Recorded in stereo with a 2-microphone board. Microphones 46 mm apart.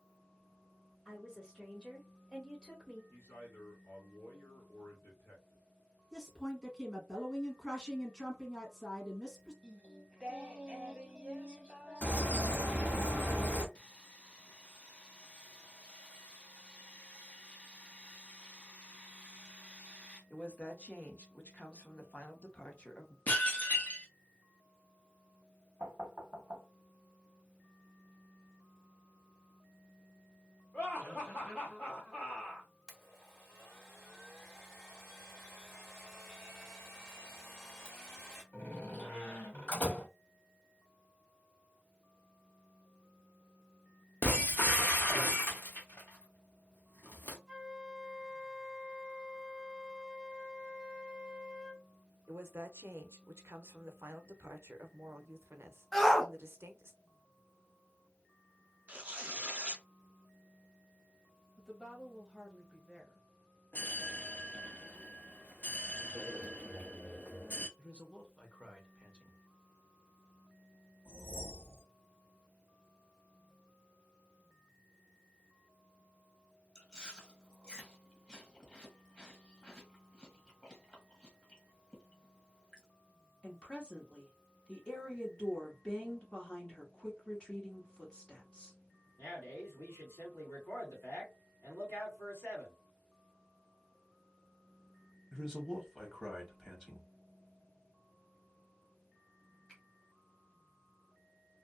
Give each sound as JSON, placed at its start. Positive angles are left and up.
{"t": 1.1, "sound": "a woman speaking", "side_deg": 15, "distance_m": 0.8}
{"t": 3.1, "sound": "a man speaking", "side_deg": 70, "distance_m": 1.5}
{"t": 6.1, "sound": "a woman speaking", "side_deg": 20, "distance_m": 1.0}
{"t": 9.6, "sound": "singing", "side_deg": -20, "distance_m": 0.6}
{"t": 12.0, "sound": "a bird", "side_deg": 45, "distance_m": 0.8}
{"t": 13.8, "sound": "sawing", "side_deg": 25, "distance_m": 0.7}
{"t": 20.3, "sound": "a woman speaking", "side_deg": 30, "distance_m": 0.7}
{"t": 23.3, "sound": "dishes clattering", "side_deg": 35, "distance_m": 0.6}
{"t": 25.8, "sound": "knocking", "side_deg": -55, "distance_m": 0.5}
{"t": 30.7, "sound": "laughter", "side_deg": 30, "distance_m": 1.0}
{"t": 32.9, "sound": "a blender", "side_deg": 10, "distance_m": 1.2}
{"t": 38.5, "sound": "a door slam", "side_deg": 40, "distance_m": 1.2}
{"t": 44.2, "sound": "breaking glass", "side_deg": 50, "distance_m": 0.8}
{"t": 47.5, "sound": "a flute", "side_deg": -10, "distance_m": 0.6}
{"t": 52.3, "sound": "a woman speaking", "side_deg": -70, "distance_m": 0.5}
{"t": 55.9, "sound": "a shout", "side_deg": 5, "distance_m": 0.5}
{"t": 58.9, "sound": "tearing paper", "side_deg": -30, "distance_m": 0.5}
{"t": 61.6, "sound": "a woman speaking", "side_deg": 5, "distance_m": 0.7}
{"t": 63.7, "sound": "a bell", "side_deg": 50, "distance_m": 0.8}
{"t": 67.8, "sound": "a man speaking", "side_deg": 25, "distance_m": 0.9}
{"t": 71.0, "sound": "a whoosh", "side_deg": 50, "distance_m": 1.5}
{"t": 76.8, "sound": "chewing", "side_deg": 20, "distance_m": 1.0}
{"t": 83.4, "sound": "a woman speaking", "side_deg": 25, "distance_m": 1.0}
{"t": 89.2, "sound": "a man speaking", "side_deg": 85, "distance_m": 1.5}
{"t": 95.3, "sound": "a man speaking", "side_deg": 15, "distance_m": 1.0}
{"t": 99.7, "sound": "a finger snap", "side_deg": 25, "distance_m": 1.0}